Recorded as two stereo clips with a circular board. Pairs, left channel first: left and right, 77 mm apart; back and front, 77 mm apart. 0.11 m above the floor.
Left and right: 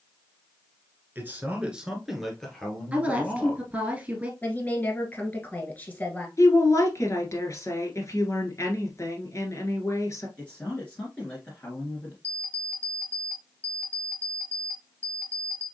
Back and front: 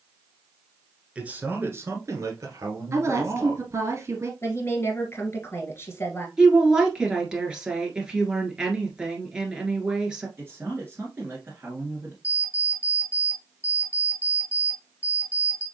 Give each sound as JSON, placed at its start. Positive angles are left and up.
{"t": 1.1, "sound": "a man speaking", "azimuth_deg": -60, "distance_m": 1.2}
{"t": 2.9, "sound": "a woman speaking", "azimuth_deg": -25, "distance_m": 1.5}
{"t": 4.4, "sound": "a woman speaking", "azimuth_deg": 145, "distance_m": 1.8}
{"t": 6.4, "sound": "a woman speaking", "azimuth_deg": 75, "distance_m": 1.6}
{"t": 10.4, "sound": "a man speaking", "azimuth_deg": 40, "distance_m": 1.6}
{"t": 12.2, "sound": "an alarm clock", "azimuth_deg": -135, "distance_m": 0.7}